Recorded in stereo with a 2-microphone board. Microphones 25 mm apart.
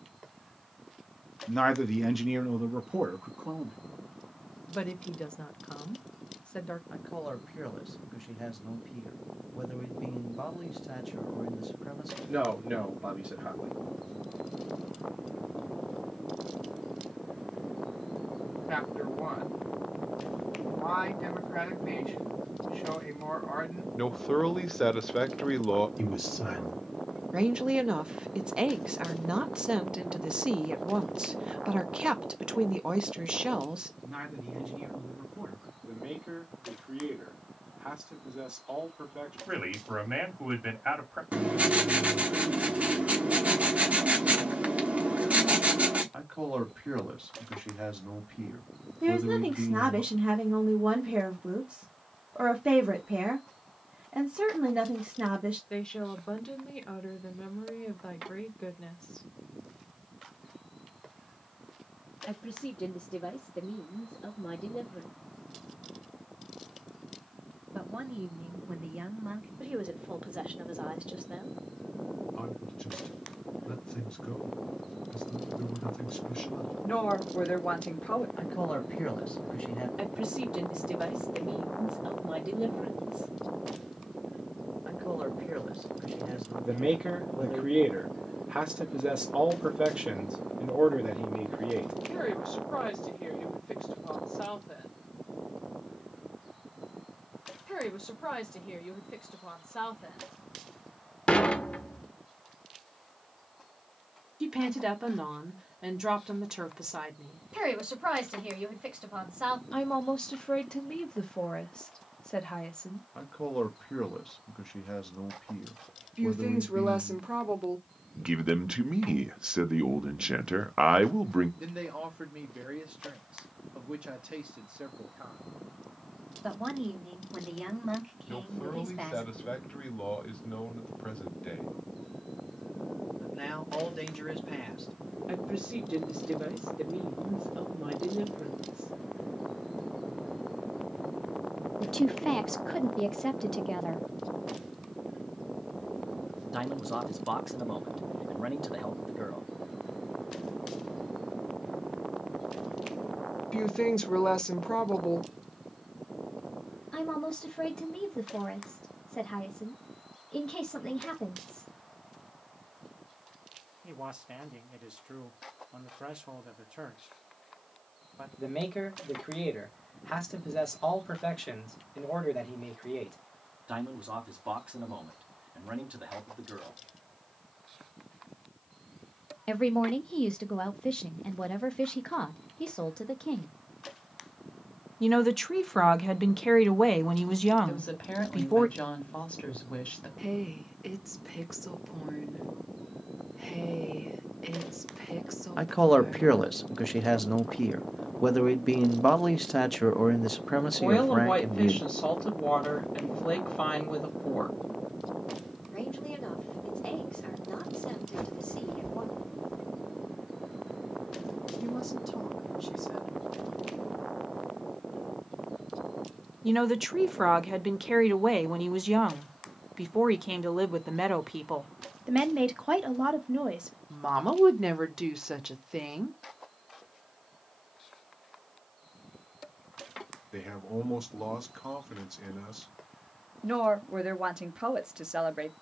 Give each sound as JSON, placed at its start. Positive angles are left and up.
{"t": 1.5, "sound": "a man speaking", "side_deg": 25, "distance_m": 0.8}
{"t": 4.7, "sound": "a woman speaking", "side_deg": 45, "distance_m": 0.5}
{"t": 6.9, "sound": "a man speaking", "side_deg": 0, "distance_m": 1.0}
{"t": 12.3, "sound": "a man speaking", "side_deg": -40, "distance_m": 1.3}
{"t": 18.7, "sound": "a man speaking", "side_deg": 20, "distance_m": 2.5}
{"t": 24.0, "sound": "a man speaking", "side_deg": 15, "distance_m": 0.5}
{"t": 26.0, "sound": "a man speaking", "side_deg": -5, "distance_m": 1.9}
{"t": 27.3, "sound": "a woman speaking", "side_deg": -40, "distance_m": 0.6}
{"t": 34.0, "sound": "a man speaking", "side_deg": -35, "distance_m": 2.5}
{"t": 35.8, "sound": "a man speaking", "side_deg": -35, "distance_m": 1.9}
{"t": 39.5, "sound": "a man speaking", "side_deg": -35, "distance_m": 2.5}
{"t": 41.3, "sound": "writing", "side_deg": -85, "distance_m": 1.0}
{"t": 46.1, "sound": "a man speaking", "side_deg": -35, "distance_m": 2.5}
{"t": 49.0, "sound": "a woman speaking", "side_deg": -50, "distance_m": 1.1}
{"t": 55.7, "sound": "a woman speaking", "side_deg": 30, "distance_m": 1.0}
{"t": 62.3, "sound": "a woman speaking", "side_deg": 45, "distance_m": 1.3}
{"t": 67.7, "sound": "a woman speaking", "side_deg": -65, "distance_m": 1.2}
{"t": 69.6, "sound": "a woman speaking", "side_deg": -55, "distance_m": 0.8}
{"t": 72.3, "sound": "a man speaking", "side_deg": 40, "distance_m": 2.0}
{"t": 76.8, "sound": "a woman speaking", "side_deg": 60, "distance_m": 1.2}
{"t": 78.4, "sound": "a man speaking", "side_deg": 50, "distance_m": 1.6}
{"t": 80.0, "sound": "a woman speaking", "side_deg": -35, "distance_m": 1.9}
{"t": 84.8, "sound": "a man speaking", "side_deg": -40, "distance_m": 1.9}
{"t": 86.6, "sound": "a man speaking", "side_deg": -35, "distance_m": 0.8}
{"t": 92.1, "sound": "a woman speaking", "side_deg": 25, "distance_m": 2.0}
{"t": 97.7, "sound": "a woman speaking", "side_deg": 30, "distance_m": 1.1}
{"t": 101.3, "sound": "dishes clattering", "side_deg": 50, "distance_m": 0.6}
{"t": 104.4, "sound": "a woman speaking", "side_deg": -30, "distance_m": 1.0}
{"t": 107.5, "sound": "a woman speaking", "side_deg": -45, "distance_m": 2.0}
{"t": 109.7, "sound": "a woman speaking", "side_deg": 35, "distance_m": 0.8}
{"t": 113.2, "sound": "a man speaking", "side_deg": 15, "distance_m": 0.9}
{"t": 116.2, "sound": "a woman speaking", "side_deg": -55, "distance_m": 1.5}
{"t": 118.2, "sound": "a man speaking", "side_deg": -35, "distance_m": 0.5}
{"t": 121.6, "sound": "a man speaking", "side_deg": -45, "distance_m": 1.2}
{"t": 126.4, "sound": "a woman speaking", "side_deg": -15, "distance_m": 2.0}
{"t": 128.3, "sound": "a man speaking", "side_deg": 50, "distance_m": 1.5}
{"t": 133.2, "sound": "a man speaking", "side_deg": 20, "distance_m": 1.4}
{"t": 135.3, "sound": "a woman speaking", "side_deg": -35, "distance_m": 1.0}
{"t": 141.8, "sound": "a woman speaking", "side_deg": 15, "distance_m": 0.5}
{"t": 146.5, "sound": "a man speaking", "side_deg": -5, "distance_m": 0.8}
{"t": 153.5, "sound": "a woman speaking", "side_deg": 30, "distance_m": 0.8}
{"t": 156.9, "sound": "a woman speaking", "side_deg": 30, "distance_m": 1.0}
{"t": 163.8, "sound": "a man speaking", "side_deg": -40, "distance_m": 1.3}
{"t": 168.4, "sound": "a man speaking", "side_deg": 15, "distance_m": 1.5}
{"t": 173.7, "sound": "a man speaking", "side_deg": -55, "distance_m": 1.8}
{"t": 179.5, "sound": "a woman speaking", "side_deg": 40, "distance_m": 0.6}
{"t": 185.0, "sound": "a woman speaking", "side_deg": 15, "distance_m": 0.6}
{"t": 187.7, "sound": "a woman speaking", "side_deg": 60, "distance_m": 1.3}
{"t": 190.2, "sound": "a woman speaking", "side_deg": -5, "distance_m": 0.7}
{"t": 195.6, "sound": "a man speaking", "side_deg": 10, "distance_m": 0.6}
{"t": 200.8, "sound": "a woman speaking", "side_deg": 40, "distance_m": 1.3}
{"t": 205.7, "sound": "a woman speaking", "side_deg": 45, "distance_m": 1.4}
{"t": 208.1, "sound": "a bird", "side_deg": 30, "distance_m": 1.8}
{"t": 211.6, "sound": "a woman speaking", "side_deg": 5, "distance_m": 1.8}
{"t": 216.4, "sound": "a woman speaking", "side_deg": -10, "distance_m": 0.6}
{"t": 222.1, "sound": "a woman speaking", "side_deg": -40, "distance_m": 0.8}
{"t": 223.9, "sound": "a woman speaking", "side_deg": -20, "distance_m": 0.7}
{"t": 230.3, "sound": "a man speaking", "side_deg": -15, "distance_m": 1.1}
{"t": 233.4, "sound": "a woman speaking", "side_deg": -30, "distance_m": 0.6}